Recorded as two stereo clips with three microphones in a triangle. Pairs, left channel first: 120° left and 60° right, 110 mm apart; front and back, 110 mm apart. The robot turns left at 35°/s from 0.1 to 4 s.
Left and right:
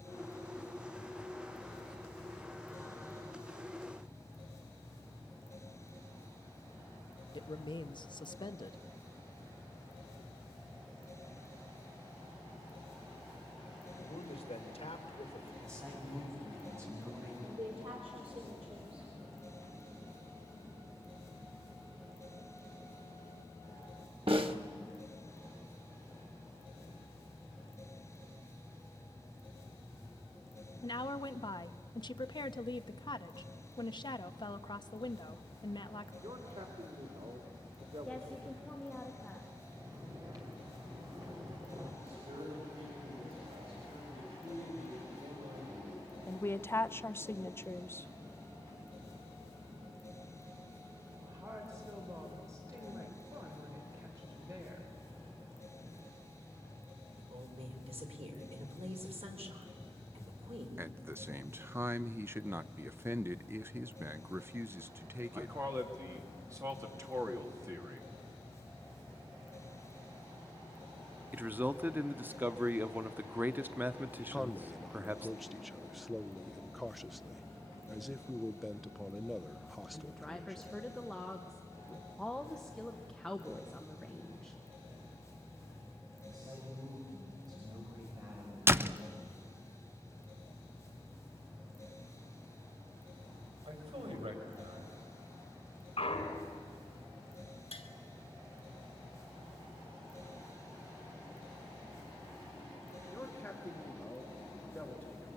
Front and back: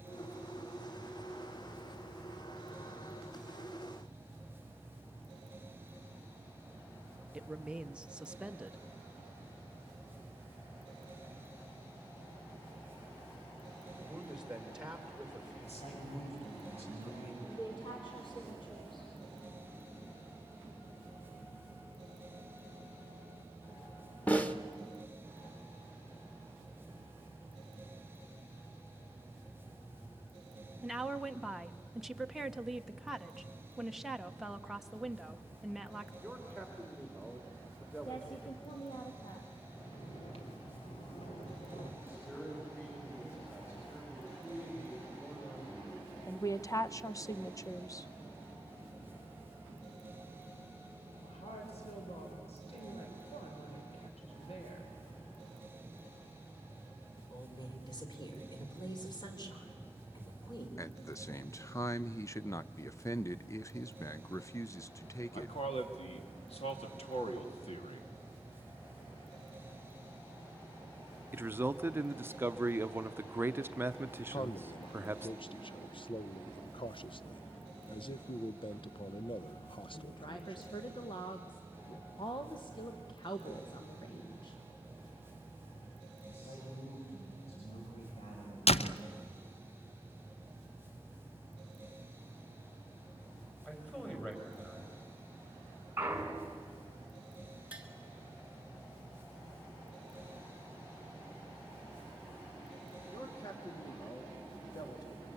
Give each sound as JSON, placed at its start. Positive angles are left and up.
{"t": 7.3, "sound": "a man speaking", "azimuth_deg": 105, "distance_m": 0.7}
{"t": 14.0, "sound": "a man speaking", "azimuth_deg": 100, "distance_m": 3.5}
{"t": 15.6, "sound": "a man speaking", "azimuth_deg": 5, "distance_m": 8.5}
{"t": 17.4, "sound": "a woman speaking", "azimuth_deg": -35, "distance_m": 4.0}
{"t": 24.3, "sound": "a snare drum", "azimuth_deg": -75, "distance_m": 1.3}
{"t": 30.8, "sound": "a woman speaking", "azimuth_deg": 95, "distance_m": 0.9}
{"t": 36.2, "sound": "a man speaking", "azimuth_deg": -80, "distance_m": 2.5}
{"t": 38.0, "sound": "a woman speaking", "azimuth_deg": 40, "distance_m": 2.0}
{"t": 39.7, "sound": "snoring", "azimuth_deg": -5, "distance_m": 3.5}
{"t": 42.0, "sound": "a man speaking", "azimuth_deg": -65, "distance_m": 7.0}
{"t": 46.3, "sound": "a woman speaking", "azimuth_deg": 55, "distance_m": 0.7}
{"t": 51.2, "sound": "a woman speaking", "azimuth_deg": 0, "distance_m": 3.5}
{"t": 57.2, "sound": "a woman speaking", "azimuth_deg": -45, "distance_m": 4.5}
{"t": 60.8, "sound": "a man speaking", "azimuth_deg": -15, "distance_m": 0.5}
{"t": 65.3, "sound": "a man speaking", "azimuth_deg": 0, "distance_m": 2.5}
{"t": 71.3, "sound": "a man speaking", "azimuth_deg": -120, "distance_m": 0.8}
{"t": 74.3, "sound": "a man speaking", "azimuth_deg": 30, "distance_m": 0.5}
{"t": 79.9, "sound": "a woman speaking", "azimuth_deg": 35, "distance_m": 1.1}
{"t": 86.3, "sound": "a man speaking", "azimuth_deg": -10, "distance_m": 6.0}
{"t": 88.7, "sound": "a door slam", "azimuth_deg": 10, "distance_m": 0.5}
{"t": 93.7, "sound": "a man speaking", "azimuth_deg": -75, "distance_m": 5.5}
{"t": 96.0, "sound": "a clunk", "azimuth_deg": 110, "distance_m": 2.5}
{"t": 97.7, "sound": "tapping", "azimuth_deg": 100, "distance_m": 2.0}
{"t": 103.1, "sound": "a man speaking", "azimuth_deg": 45, "distance_m": 2.5}